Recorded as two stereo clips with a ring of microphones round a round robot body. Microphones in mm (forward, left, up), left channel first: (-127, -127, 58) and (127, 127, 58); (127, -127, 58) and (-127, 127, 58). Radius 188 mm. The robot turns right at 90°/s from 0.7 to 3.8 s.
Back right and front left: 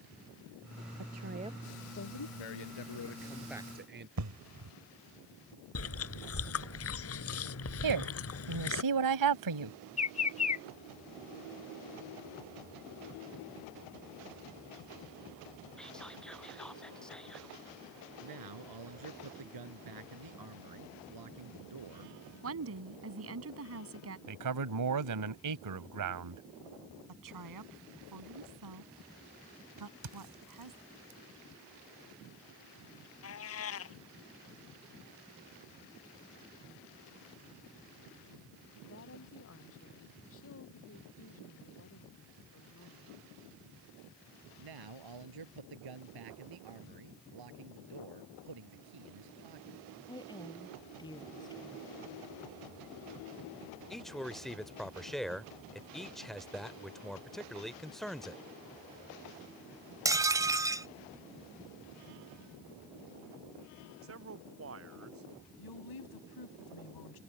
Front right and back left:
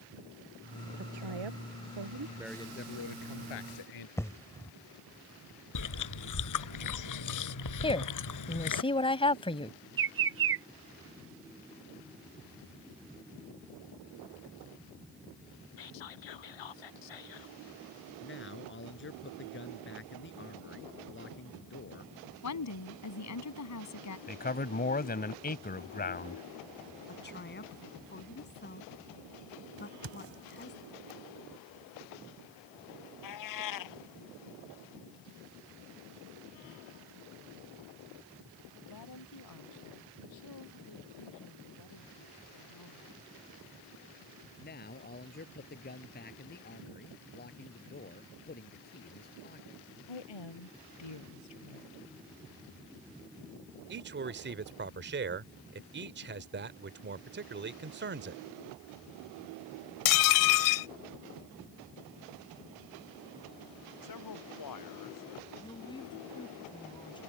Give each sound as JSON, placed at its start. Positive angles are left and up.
{"t": 1.0, "sound": "a woman speaking", "azimuth_deg": 80}
{"t": 2.4, "sound": "a man speaking", "azimuth_deg": -145}
{"t": 4.2, "sound": "an explosion", "azimuth_deg": 35}
{"t": 5.8, "sound": "chewing", "azimuth_deg": -85}
{"t": 7.8, "sound": "a woman speaking", "azimuth_deg": 30}
{"t": 10.0, "sound": "a bird", "azimuth_deg": 165}
{"t": 15.8, "sound": "whispering", "azimuth_deg": -45}
{"t": 18.2, "sound": "a man speaking", "azimuth_deg": 15}
{"t": 22.4, "sound": "a woman speaking", "azimuth_deg": -5}
{"t": 24.3, "sound": "a man speaking", "azimuth_deg": 20}
{"t": 27.1, "sound": "a woman speaking", "azimuth_deg": 15}
{"t": 29.8, "sound": "a crack", "azimuth_deg": 85}
{"t": 33.2, "sound": "a cat meowing", "azimuth_deg": -80}
{"t": 38.8, "sound": "a woman speaking", "azimuth_deg": -80}
{"t": 44.6, "sound": "a man speaking", "azimuth_deg": 20}
{"t": 50.1, "sound": "a woman speaking", "azimuth_deg": -55}
{"t": 53.9, "sound": "a man speaking", "azimuth_deg": 135}
{"t": 60.0, "sound": "dishes clattering", "azimuth_deg": -35}
{"t": 64.0, "sound": "a man speaking", "azimuth_deg": -10}
{"t": 65.6, "sound": "a woman speaking", "azimuth_deg": -120}